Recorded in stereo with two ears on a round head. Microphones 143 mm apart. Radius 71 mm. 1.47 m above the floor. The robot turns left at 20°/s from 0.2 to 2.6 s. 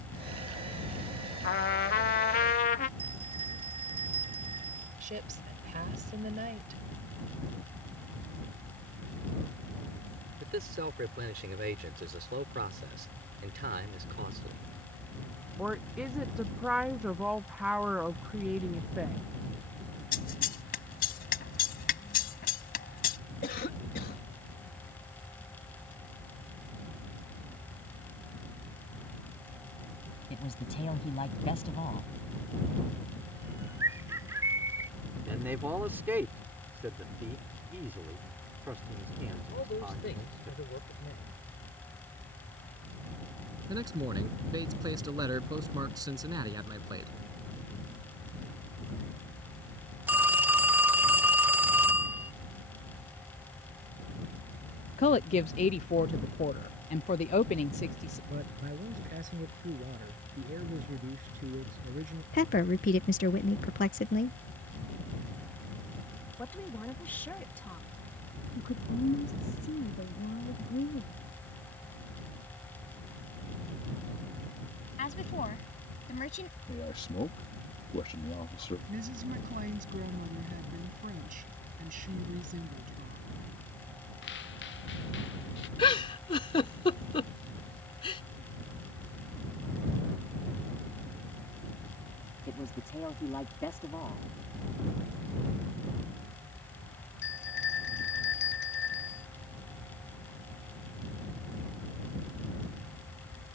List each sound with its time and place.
1.4 s a trumpet: 70° left (ahead or behind); by 2.9 s 50° left (ahead or behind)
3.0 s a bell: 40° right (ahead or behind)
5.0 s a woman speaking: 50° right (ahead or behind)
10.4 s a man speaking: 60° right (ahead or behind)
15.6 s a woman speaking: 5° right (ahead or behind)
20.1 s scissors: 60° left (ahead or behind)
23.4 s a cough: 60° left (ahead or behind)
30.3 s a man speaking: 35° left (ahead or behind)
33.4 s a bird: 20° right (ahead or behind)
35.3 s a man speaking: 15° right (ahead or behind)
39.5 s a man speaking: 75° left (ahead or behind)
43.7 s a man speaking: 25° right (ahead or behind)
50.1 s a phone ringing: 10° right (ahead or behind)
55.0 s a woman speaking: 45° left (ahead or behind)
58.3 s a man speaking: 55° right (ahead or behind)
62.3 s a woman speaking: 55° left (ahead or behind)
66.4 s a woman speaking: 10° left (ahead or behind)
68.5 s a woman speaking: 80° left
75.0 s a woman speaking: 45° left (ahead or behind)
76.7 s a man speaking: 35° left (ahead or behind)
78.9 s a woman speaking: 55° right (ahead or behind)
84.2 s footsteps: 75° left (ahead or behind); by 85.7 s 80° left
85.8 s a giggle: 35° left (ahead or behind)
92.5 s a man speaking: 15° left (ahead or behind)
97.2 s a bell: 85° left